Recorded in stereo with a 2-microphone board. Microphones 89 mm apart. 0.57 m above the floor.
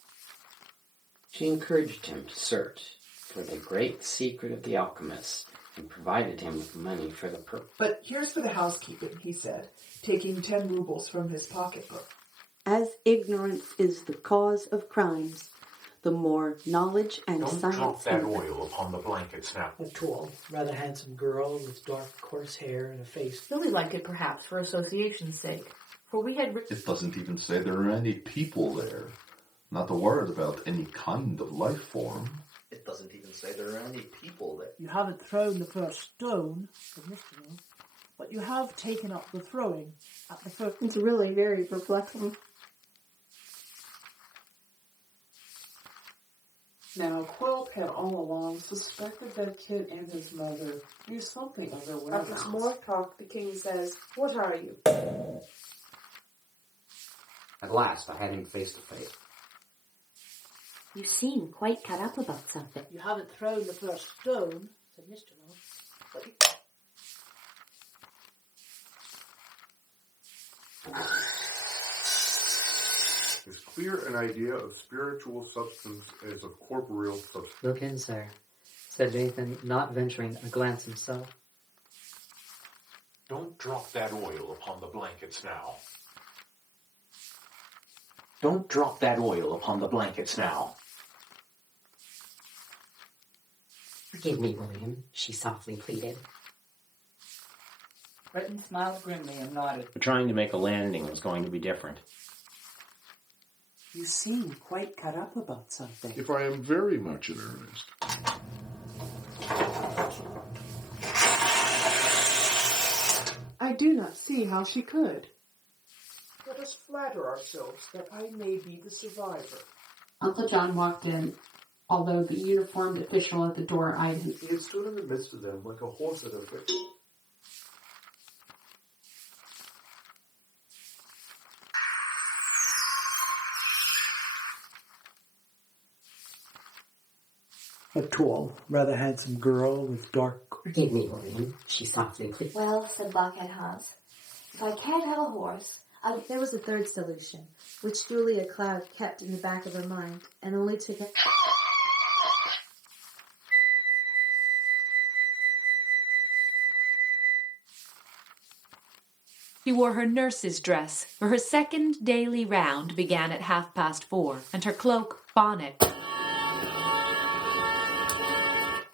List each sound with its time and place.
1.3 s a man speaking: 10° right (ahead or behind), 1.1 m
7.8 s a woman speaking: 55° left (ahead or behind), 2.0 m
12.7 s a woman speaking: 10° left (ahead or behind), 0.6 m
17.4 s a man speaking: 10° right (ahead or behind), 3 m
19.8 s a man speaking: 5° right (ahead or behind), 2.5 m
23.5 s a woman speaking: 25° left (ahead or behind), 1.7 m
26.7 s a man speaking: 15° left (ahead or behind), 1.2 m
32.7 s a man speaking: 15° left (ahead or behind), 3 m
34.8 s a woman speaking: 30° right (ahead or behind), 0.6 m
40.8 s a woman speaking: 35° right (ahead or behind), 0.9 m
47.0 s a woman speaking: 40° left (ahead or behind), 2 m
52.1 s a woman speaking: 35° left (ahead or behind), 2 m
54.9 s a pop: 5° left (ahead or behind), 0.9 m
57.6 s a man speaking: 35° right (ahead or behind), 1.3 m
61.0 s a woman speaking: 20° left (ahead or behind), 0.8 m
62.9 s a woman speaking: 10° left (ahead or behind), 2.5 m
66.4 s a camera shutter: 5° right (ahead or behind), 0.6 m
70.8 s sawing: 30° left (ahead or behind), 2.5 m
73.5 s a man speaking: 30° right (ahead or behind), 1.6 m
77.6 s a man speaking: 10° left (ahead or behind), 2.5 m
83.3 s a man speaking: 10° right (ahead or behind), 2 m
88.4 s a man speaking: 15° left (ahead or behind), 2.5 m
94.1 s a woman speaking: 5° left (ahead or behind), 1.9 m
98.3 s a man speaking: 15° left (ahead or behind), 3 m
100.0 s a man speaking: 15° left (ahead or behind), 0.8 m
103.9 s a woman speaking: 30° left (ahead or behind), 1.0 m
106.2 s a man speaking: 10° left (ahead or behind), 0.7 m
108.0 s tearing paper: 5° left (ahead or behind), 2 m
113.6 s a woman speaking: 50° right (ahead or behind), 1.1 m
116.5 s a woman speaking: 30° left (ahead or behind), 2.5 m
120.2 s a woman speaking: 60° left (ahead or behind), 1.9 m
124.4 s a man speaking: 50° left (ahead or behind), 1.8 m
126.7 s a cowbell: 5° left (ahead or behind), 1.5 m
131.7 s a bird: 45° left (ahead or behind), 1.1 m
137.9 s a man speaking: 30° left (ahead or behind), 0.8 m
140.7 s a woman speaking: 30° left (ahead or behind), 1.8 m
142.5 s a woman speaking: 55° left (ahead or behind), 2 m
146.3 s a woman speaking: 45° right (ahead or behind), 0.8 m
151.2 s a scream: 45° left (ahead or behind), 1.0 m
153.5 s a flute: 15° right (ahead or behind), 1.1 m
159.7 s a woman speaking: 5° right (ahead or behind), 0.6 m
165.8 s an alarm: 55° right (ahead or behind), 0.8 m